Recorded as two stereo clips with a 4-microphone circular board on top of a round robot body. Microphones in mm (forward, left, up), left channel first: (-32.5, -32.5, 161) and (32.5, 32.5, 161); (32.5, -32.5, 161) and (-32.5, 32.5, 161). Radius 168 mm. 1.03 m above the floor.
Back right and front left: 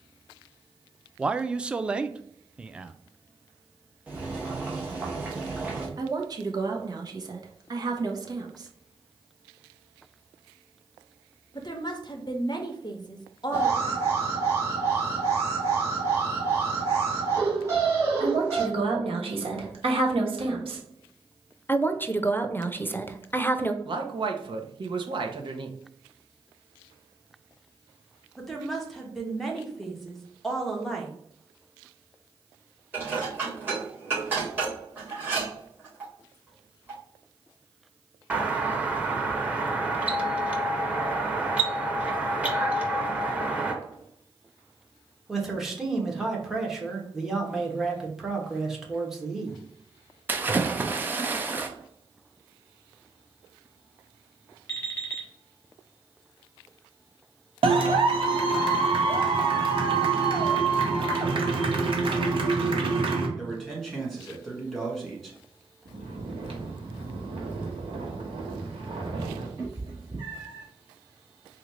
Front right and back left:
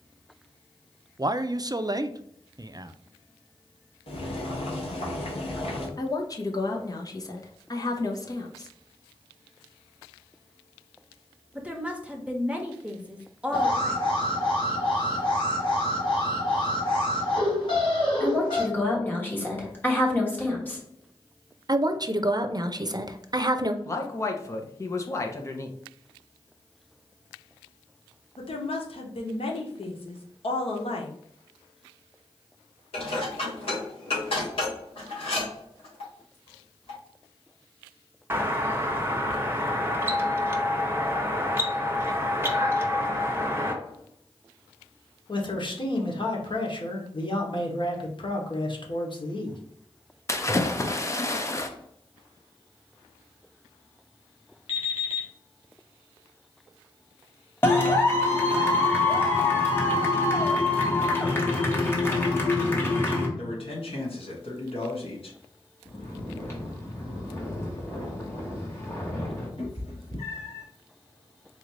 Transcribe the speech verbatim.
"Why are you so late?" he asked. "I want you to go out now," she said. "I have no stamps." "But there must have been many faces all I want you to go out now, she said. "I have no stamps." "I want you to go out now," she said. "I have no..." Like Whitefoot, he was white underneath. "But there must have been many faces, all alike." With her steam at high pressure, the yacht made rapid progress towards the east. There were ten chances at thirty dollars each.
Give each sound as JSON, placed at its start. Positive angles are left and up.
{"t": 1.2, "sound": "a man speaking", "azimuth_deg": 120, "distance_m": 0.5}
{"t": 4.1, "sound": "boiling", "azimuth_deg": -30, "distance_m": 1.0}
{"t": 6.0, "sound": "a woman speaking", "azimuth_deg": 5, "distance_m": 1.1}
{"t": 11.6, "sound": "a woman speaking", "azimuth_deg": -150, "distance_m": 0.7}
{"t": 13.5, "sound": "an alarm", "azimuth_deg": -15, "distance_m": 2.0}
{"t": 18.2, "sound": "a woman speaking", "azimuth_deg": 25, "distance_m": 1.3}
{"t": 21.7, "sound": "a woman speaking", "azimuth_deg": 165, "distance_m": 0.6}
{"t": 23.9, "sound": "a man speaking", "azimuth_deg": 15, "distance_m": 0.8}
{"t": 28.4, "sound": "a woman speaking", "azimuth_deg": -45, "distance_m": 1.0}
{"t": 32.9, "sound": "dishes clattering", "azimuth_deg": -25, "distance_m": 2.5}
{"t": 38.3, "sound": "a doorbell", "azimuth_deg": 105, "distance_m": 1.1}
{"t": 45.3, "sound": "a man speaking", "azimuth_deg": -40, "distance_m": 1.4}
{"t": 50.3, "sound": "a splash", "azimuth_deg": -10, "distance_m": 0.8}
{"t": 54.7, "sound": "an alarm clock", "azimuth_deg": -65, "distance_m": 1.1}
{"t": 57.6, "sound": "a clap", "azimuth_deg": 20, "distance_m": 1.2}
{"t": 63.4, "sound": "a man speaking", "azimuth_deg": -45, "distance_m": 1.9}
{"t": 65.8, "sound": "snoring", "azimuth_deg": 20, "distance_m": 1.2}
{"t": 69.6, "sound": "a cat meowing", "azimuth_deg": -10, "distance_m": 1.8}